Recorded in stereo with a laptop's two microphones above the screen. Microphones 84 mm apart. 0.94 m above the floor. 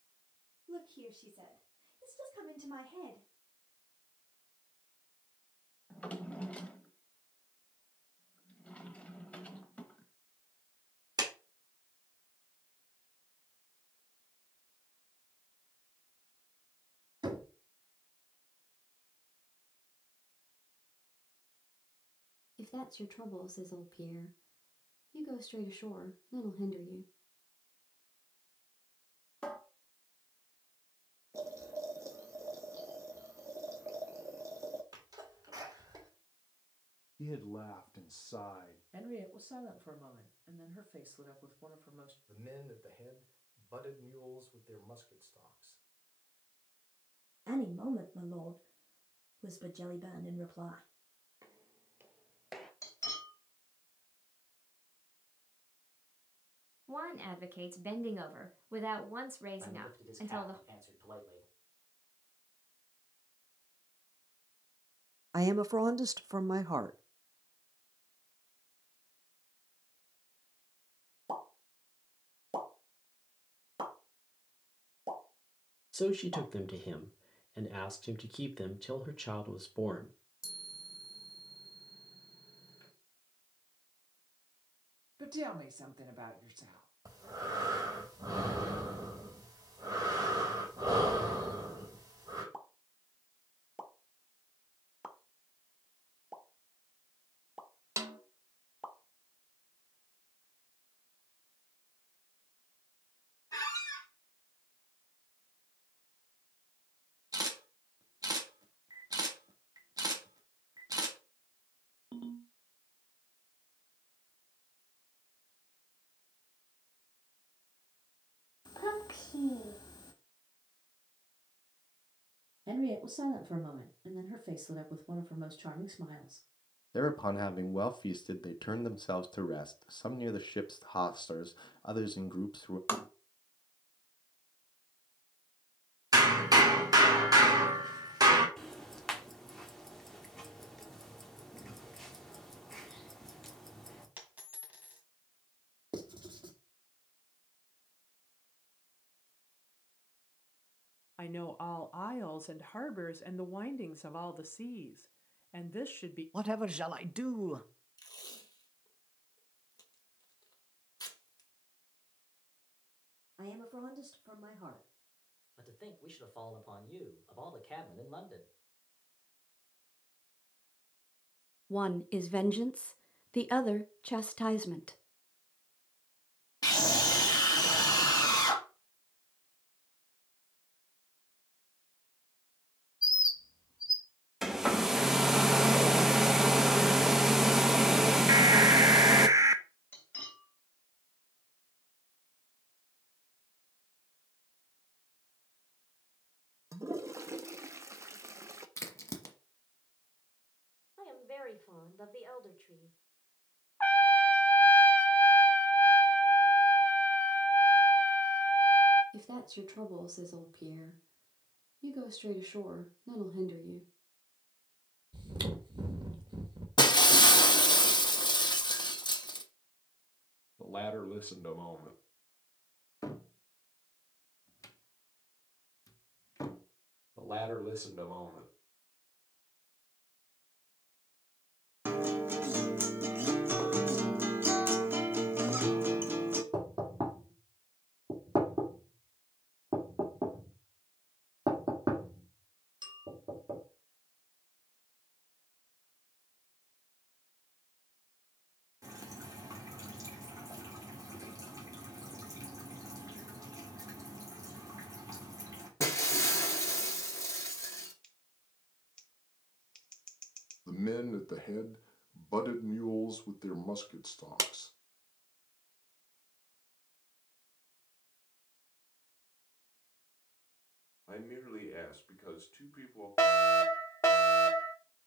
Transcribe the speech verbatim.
"Look here," she said. "It's just come into my head. "If that's your trouble," says old Pierre, "you go straight ashore. None'll hinder you." He had laughed and sighed. Henriette was silent for a moment, and then her face lit up with one of her most... The men at the head butted mules with their musket stocks. "Any moment, my lord," whispered Jellyband in reply. One advocates bending over without once raising up until the... answered politely. "I am a Frondist from my heart." So she took them to him and asked him to keep them till her child was born. "But tell me something about yourself." Henriette was silent for a moment, and then her face lit up with one of her most charming smiles. Thereupon, having well feasted, they turned themselves to rest, some near the ship's hawsers, others in groups who... "I know all isles and harbors and the windings of all the seas, and this should be..." "Whatever shall I do?" "I am a Frondist from my heart." "But to think we should have fallen upon you, of all the cabmen in London." "One is vengeance, the other chastisement." "Very fond of the elder tree." "If that's your trouble," says old Pierre, "you go straight ashore. None'll hinder you." The latter listened a moment. The latter listened a moment. The men at the head butted mules with their musket stocks. I merely ask because two people...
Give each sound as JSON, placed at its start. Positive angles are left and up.
{"t": 0.7, "sound": "a woman speaking", "side_deg": -75, "distance_m": 2.5}
{"t": 5.9, "sound": "a drawer", "side_deg": 15, "distance_m": 1.1}
{"t": 11.2, "sound": "a clap", "side_deg": -55, "distance_m": 1.8}
{"t": 17.2, "sound": "knocking", "side_deg": -80, "distance_m": 1.8}
{"t": 22.6, "sound": "a woman speaking", "side_deg": 55, "distance_m": 1.0}
{"t": 29.4, "sound": "a cupboard door", "side_deg": 10, "distance_m": 1.4}
{"t": 31.3, "sound": "boiling", "side_deg": -40, "distance_m": 1.2}
{"t": 34.9, "sound": "a sneeze", "side_deg": -55, "distance_m": 3.5}
{"t": 37.2, "sound": "a man speaking", "side_deg": 45, "distance_m": 0.8}
{"t": 38.9, "sound": "a woman speaking", "side_deg": -25, "distance_m": 2.5}
{"t": 42.3, "sound": "a man speaking", "side_deg": -25, "distance_m": 3.0}
{"t": 47.5, "sound": "a woman speaking", "side_deg": -40, "distance_m": 1.4}
{"t": 51.4, "sound": "footsteps", "side_deg": -45, "distance_m": 1.3}
{"t": 52.8, "sound": "cutlery clinking", "side_deg": 35, "distance_m": 2.5}
{"t": 56.9, "sound": "a woman speaking", "side_deg": -30, "distance_m": 1.1}
{"t": 59.6, "sound": "a man speaking", "side_deg": -40, "distance_m": 3.5}
{"t": 65.3, "sound": "a woman speaking", "side_deg": -50, "distance_m": 0.6}
{"t": 71.3, "sound": "a pop", "side_deg": -85, "distance_m": 2.5}
{"t": 75.9, "sound": "a man speaking", "side_deg": 10, "distance_m": 0.6}
{"t": 80.4, "sound": "a chime", "side_deg": 45, "distance_m": 2.0}
{"t": 85.2, "sound": "a woman speaking", "side_deg": -65, "distance_m": 1.7}
{"t": 87.0, "sound": "breathing", "side_deg": -50, "distance_m": 3.5}
{"t": 92.5, "sound": "a pop", "side_deg": -10, "distance_m": 1.2}
{"t": 98.0, "sound": "a snare drum", "side_deg": -40, "distance_m": 0.9}
{"t": 103.5, "sound": "a squeak", "side_deg": 50, "distance_m": 1.3}
{"t": 107.3, "sound": "a camera shutter", "side_deg": -50, "distance_m": 1.9}
{"t": 112.1, "sound": "a ringtone", "side_deg": -80, "distance_m": 1.0}
{"t": 118.7, "sound": "a child speaking", "side_deg": 65, "distance_m": 1.4}
{"t": 122.7, "sound": "a woman speaking", "side_deg": -70, "distance_m": 1.4}
{"t": 126.9, "sound": "a man speaking", "side_deg": 70, "distance_m": 0.7}
{"t": 132.9, "sound": "tapping", "side_deg": 30, "distance_m": 0.6}
{"t": 136.1, "sound": "hammering", "side_deg": -55, "distance_m": 2.5}
{"t": 138.6, "sound": "ticking", "side_deg": 5, "distance_m": 1.5}
{"t": 144.2, "sound": "a dropped coin", "side_deg": -20, "distance_m": 2.0}
{"t": 145.9, "sound": "writing", "side_deg": -75, "distance_m": 1.2}
{"t": 151.2, "sound": "a woman speaking", "side_deg": 25, "distance_m": 0.6}
{"t": 156.3, "sound": "a man speaking", "side_deg": -15, "distance_m": 0.6}
{"t": 158.0, "sound": "tape being pulled", "side_deg": 50, "distance_m": 1.2}
{"t": 163.4, "sound": "a woman speaking", "side_deg": -60, "distance_m": 1.7}
{"t": 165.6, "sound": "a man speaking", "side_deg": 10, "distance_m": 2.5}
{"t": 171.7, "sound": "a woman speaking", "side_deg": 15, "distance_m": 0.6}
{"t": 176.6, "sound": "a scream", "side_deg": 50, "distance_m": 2.0}
{"t": 183.0, "sound": "a bird", "side_deg": 50, "distance_m": 1.3}
{"t": 184.4, "sound": "a hair dryer", "side_deg": -5, "distance_m": 0.8}
{"t": 188.3, "sound": "an alarm", "side_deg": -40, "distance_m": 0.5}
{"t": 189.9, "sound": "cutlery clinking", "side_deg": 25, "distance_m": 2.5}
{"t": 196.7, "sound": "a toilet flushing", "side_deg": -40, "distance_m": 0.7}
{"t": 198.8, "sound": "a crack", "side_deg": 40, "distance_m": 1.2}
{"t": 201.0, "sound": "a woman speaking", "side_deg": 15, "distance_m": 2.5}
{"t": 203.8, "sound": "a trumpet", "side_deg": 20, "distance_m": 0.6}
{"t": 209.1, "sound": "a woman speaking", "side_deg": -60, "distance_m": 2.0}
{"t": 215.1, "sound": "chewing", "side_deg": -70, "distance_m": 1.2}
{"t": 216.8, "sound": "breaking glass", "side_deg": 65, "distance_m": 0.7}
{"t": 220.6, "sound": "a man speaking", "side_deg": 20, "distance_m": 1.4}
{"t": 223.0, "sound": "a cupboard door", "side_deg": 45, "distance_m": 0.7}
{"t": 227.2, "sound": "a man speaking", "side_deg": -35, "distance_m": 3.0}
{"t": 231.8, "sound": "a guitar", "side_deg": -25, "distance_m": 0.9}
{"t": 236.5, "sound": "knocking", "side_deg": -60, "distance_m": 1.9}
{"t": 242.8, "sound": "a bell", "side_deg": -85, "distance_m": 3.0}
{"t": 248.8, "sound": "dripping", "side_deg": -45, "distance_m": 2.0}
{"t": 255.8, "sound": "breaking glass", "side_deg": 40, "distance_m": 1.1}
{"t": 258.0, "sound": "scissors", "side_deg": 10, "distance_m": 1.3}
{"t": 260.7, "sound": "a man speaking", "side_deg": 55, "distance_m": 1.2}
{"t": 264.4, "sound": "a clap", "side_deg": -45, "distance_m": 0.6}
{"t": 271.1, "sound": "a man speaking", "side_deg": 35, "distance_m": 2.5}
{"t": 273.2, "sound": "a fire alarm", "side_deg": 35, "distance_m": 1.4}